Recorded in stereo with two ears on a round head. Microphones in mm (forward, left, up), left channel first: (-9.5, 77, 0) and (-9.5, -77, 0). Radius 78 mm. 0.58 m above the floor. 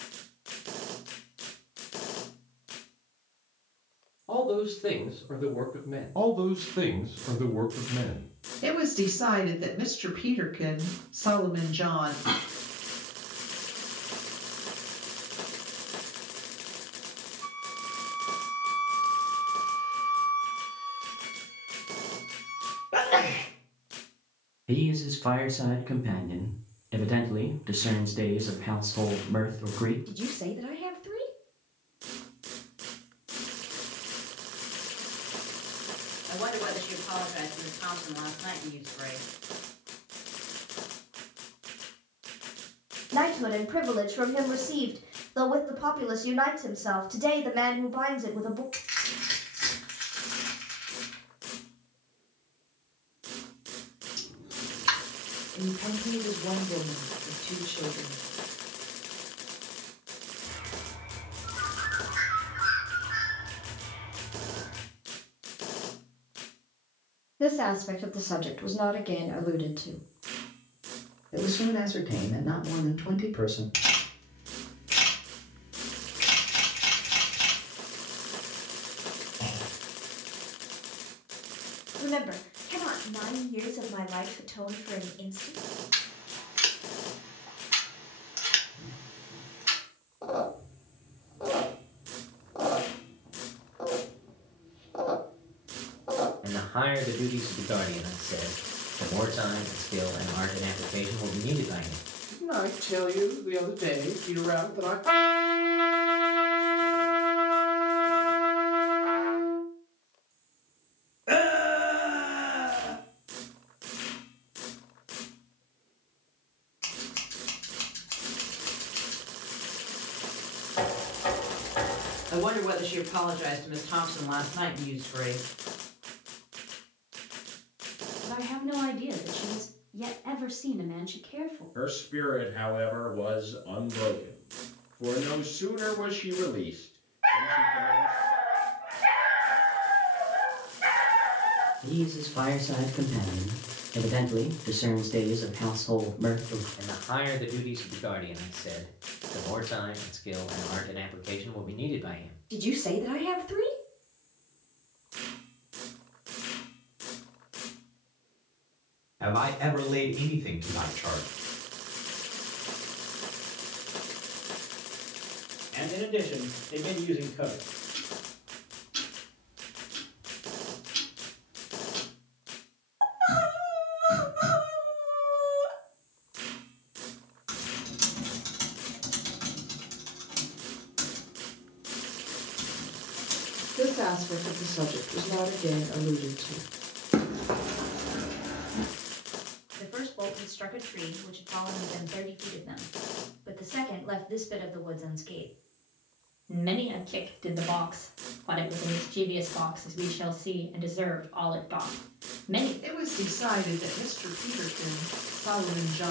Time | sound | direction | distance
4.3 | a man speaking | 25° left (ahead or behind) | 0.9 m
6.2 | a man speaking | 20° right (ahead or behind) | 0.6 m
8.6 | a woman speaking | 30° right (ahead or behind) | 0.9 m
12.2 | a cough | 25° left (ahead or behind) | 1.9 m
17.4 | a flute | 30° left (ahead or behind) | 1.9 m
22.9 | a sneeze | 40° left (ahead or behind) | 1.1 m
24.7 | a man speaking | 15° right (ahead or behind) | 0.7 m
30.1 | a woman speaking | 25° right (ahead or behind) | 0.6 m
36.3 | a woman speaking | 10° left (ahead or behind) | 1.5 m
43.1 | a woman speaking | 20° right (ahead or behind) | 0.8 m
48.7 | crushing | 10° right (ahead or behind) | 1.2 m
54.2 | a pop | 20° right (ahead or behind) | 2.0 m
55.5 | a woman speaking | 30° left (ahead or behind) | 0.8 m
60.5 | a bird | 35° right (ahead or behind) | 1.5 m
67.4 | a woman speaking | 10° left (ahead or behind) | 0.6 m
71.3 | a man speaking | 20° left (ahead or behind) | 1.1 m
73.7 | a camera shutter | 40° left (ahead or behind) | 1.3 m
79.4 | a clunk | 15° left (ahead or behind) | 1.4 m
82.0 | a woman speaking | 25° left (ahead or behind) | 0.7 m
85.9 | scissors | 15° right (ahead or behind) | 0.6 m
90.2 | a squeak | centre (ahead or behind) | 0.6 m
96.4 | a man speaking | 25° right (ahead or behind) | 0.6 m
102.3 | a man speaking | 15° left (ahead or behind) | 1.1 m
105.0 | a trumpet | 5° right (ahead or behind) | 1.5 m
111.3 | a shout | 30° right (ahead or behind) | 0.9 m
116.8 | scissors | 15° left (ahead or behind) | 0.8 m
120.8 | knocking | 30° left (ahead or behind) | 1.7 m
122.3 | a woman speaking | 35° right (ahead or behind) | 1.3 m
128.2 | a woman speaking | 15° right (ahead or behind) | 1.0 m
131.8 | a man speaking | 35° left (ahead or behind) | 1.8 m
137.2 | a dog barking | 50° right (ahead or behind) | 0.8 m
141.8 | a man speaking | 5° left (ahead or behind) | 1.2 m
146.8 | a man speaking | 25° left (ahead or behind) | 0.6 m
152.5 | a woman speaking | 20° right (ahead or behind) | 1.9 m
159.2 | a man speaking | 20° right (ahead or behind) | 0.9 m
165.7 | a man speaking | 40° left (ahead or behind) | 1.4 m
167.9 | ticking | 45° right (ahead or behind) | 0.8 m
173.0 | crying | 60° right (ahead or behind) | 0.8 m
177.5 | typing on a keyboard | 20° right (ahead or behind) | 1.0 m
183.8 | a woman speaking | centre (ahead or behind) | 1.4 m
187.1 | running footsteps | 15° right (ahead or behind) | 0.6 m
189.8 | a woman speaking | 25° right (ahead or behind) | 1.5 m
196.5 | a woman speaking | 25° right (ahead or behind) | 1.0 m
202.8 | a woman speaking | 55° right (ahead or behind) | 1.1 m